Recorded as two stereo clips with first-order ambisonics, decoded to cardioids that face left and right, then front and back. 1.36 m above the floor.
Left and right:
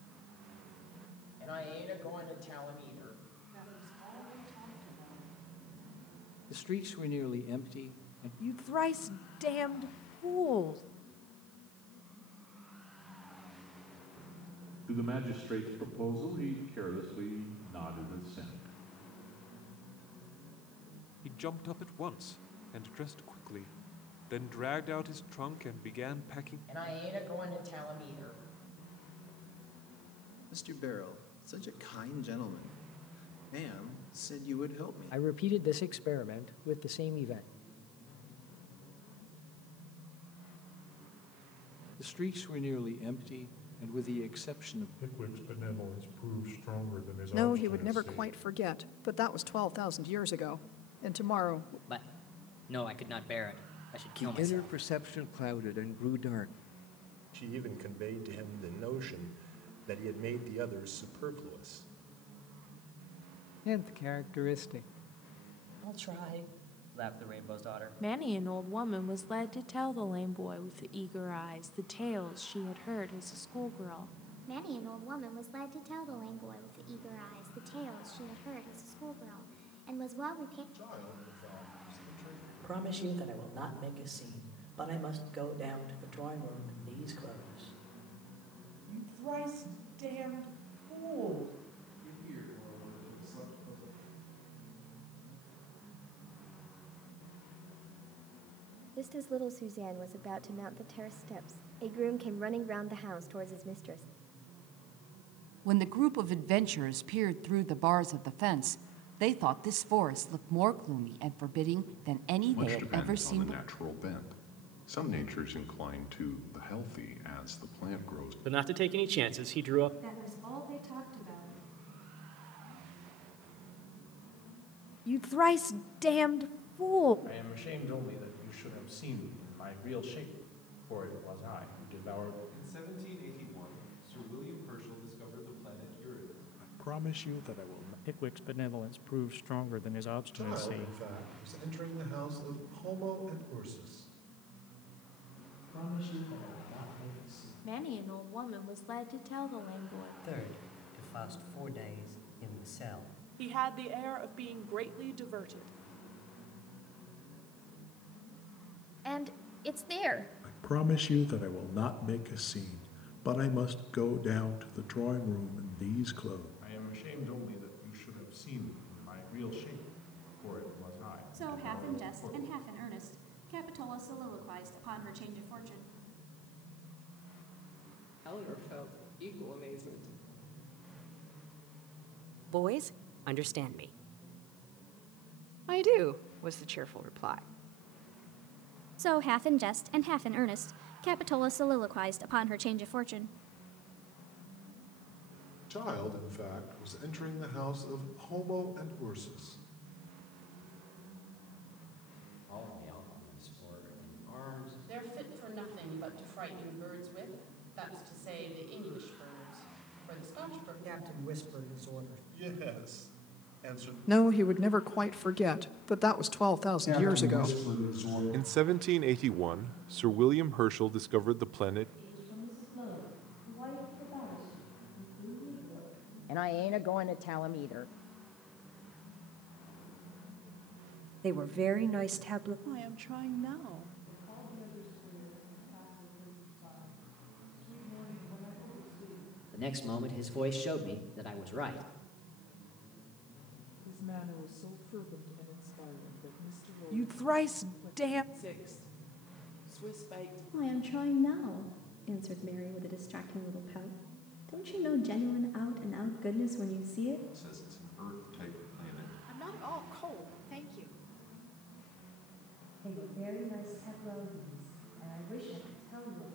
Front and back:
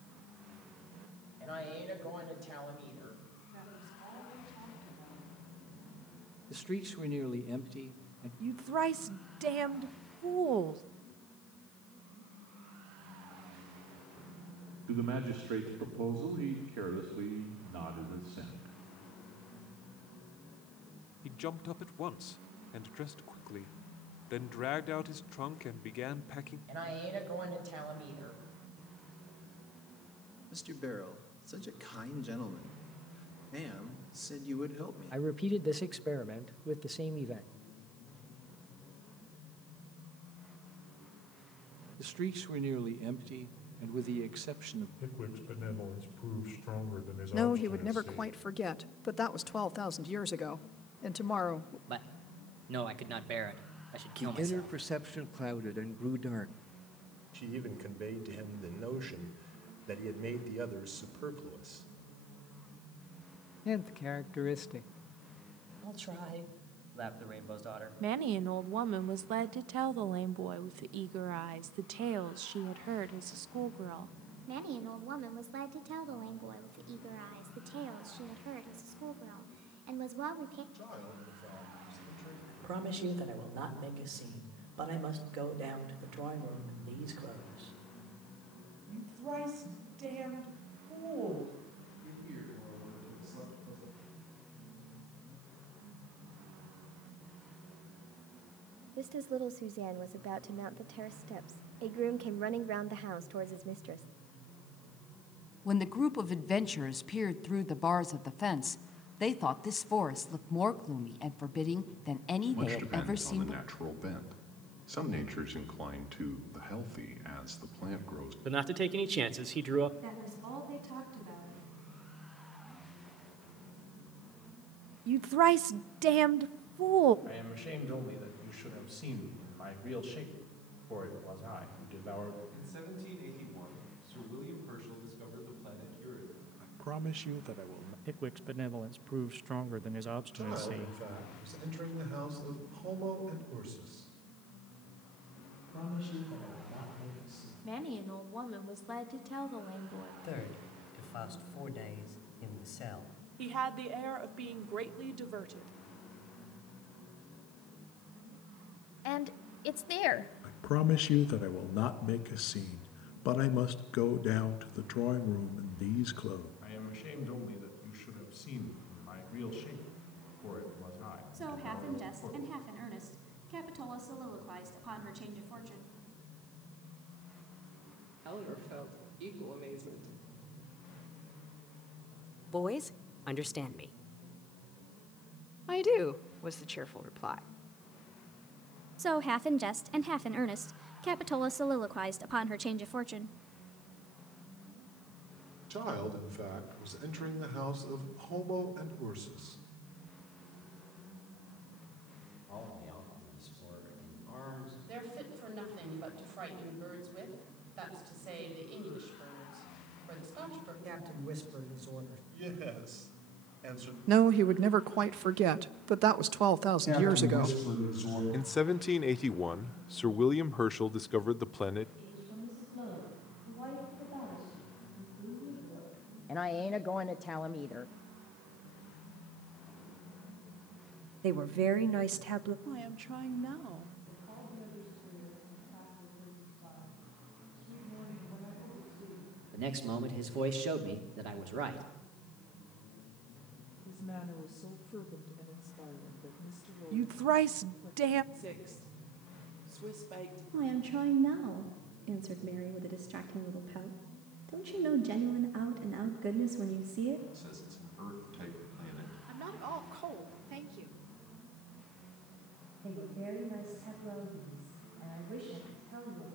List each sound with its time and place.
1.4 s a woman speaking: 120° left, 8.5 m
3.5 s a woman speaking: 150° right, 8.5 m
6.5 s a man speaking: 110° left, 1.9 m
8.4 s a woman speaking: 135° left, 0.8 m
14.9 s a man speaking: straight behind, 3.5 m
21.2 s a man speaking: 40° left, 0.9 m
26.7 s a woman speaking: 155° left, 7.5 m
30.5 s a man speaking: 100° left, 2.0 m
35.1 s a man speaking: 100° left, 0.9 m
42.0 s a man speaking: 155° left, 1.2 m
45.0 s a man speaking: 70° left, 5.5 m
47.3 s a woman speaking: 75° left, 0.7 m
51.9 s a man speaking: 145° left, 1.7 m
54.2 s a man speaking: 100° left, 1.0 m
57.3 s a man speaking: 130° right, 2 m
63.6 s a man speaking: 65° left, 0.6 m
65.8 s a man speaking: 125° right, 2.5 m
68.0 s a woman speaking: 165° left, 0.9 m
74.5 s a woman speaking: 175° right, 3 m
80.7 s a man speaking: 105° left, 8.5 m
82.5 s a man speaking: 175° right, 4.5 m
88.9 s a woman speaking: 125° right, 8 m
92.0 s a man speaking: 170° right, 9 m
99.0 s a woman speaking: 165° right, 1.2 m
105.7 s a woman speaking: 75° right, 0.8 m
112.5 s a man speaking: 110° left, 3 m
118.5 s a man speaking: 125° right, 1.3 m
120.0 s a woman speaking: 170° right, 9.5 m
125.1 s a woman speaking: 160° left, 0.8 m
127.2 s a man speaking: 110° left, 6 m
132.5 s a man speaking: 145° left, 9.5 m
136.6 s a man speaking: 135° left, 0.9 m
138.1 s a man speaking: 115° left, 0.7 m
140.3 s a man speaking: 150° right, 8 m
145.5 s a man speaking: 135° left, 7.5 m
147.6 s a woman speaking: 105° left, 3.5 m
150.2 s a man speaking: 55° left, 3.5 m
153.4 s a woman speaking: 135° right, 1.3 m
159.1 s a woman speaking: 5° left, 0.9 m
160.4 s a man speaking: 35° left, 2 m
166.6 s a man speaking: 55° left, 6 m
171.3 s a woman speaking: 125° right, 3 m
178.2 s a woman speaking: 145° left, 4 m
182.5 s a woman speaking: 80° right, 0.6 m
185.7 s a woman speaking: 80° right, 0.6 m
189.0 s a woman speaking: 115° right, 0.5 m
195.7 s a man speaking: 150° left, 4 m
202.5 s a man speaking: 85° left, 5.5 m
204.9 s a woman speaking: 140° right, 8.5 m
210.8 s a man speaking: 140° right, 5 m
212.3 s a man speaking: 135° right, 3.5 m
214.1 s a woman speaking: 160° left, 1.1 m
216.8 s a man speaking: 85° left, 7.5 m
218.3 s a man speaking: 75° right, 0.5 m
222.0 s a woman speaking: 135° left, 10 m
226.3 s a woman speaking: 75° left, 0.6 m
231.2 s a woman speaking: 155° right, 1.6 m
232.7 s a woman speaking: 135° right, 1.2 m
234.1 s a woman speaking: 135° left, 8.5 m
239.5 s a man speaking: 155° left, 3 m
243.8 s a woman speaking: 95° left, 3 m
246.9 s a woman speaking: 175° left, 0.7 m
248.3 s a woman speaking: 145° left, 3 m
250.5 s a woman speaking: 150° left, 3 m
257.3 s a man speaking: 135° left, 7.5 m
259.3 s a woman speaking: 165° left, 4 m
262.8 s a woman speaking: 155° left, 7 m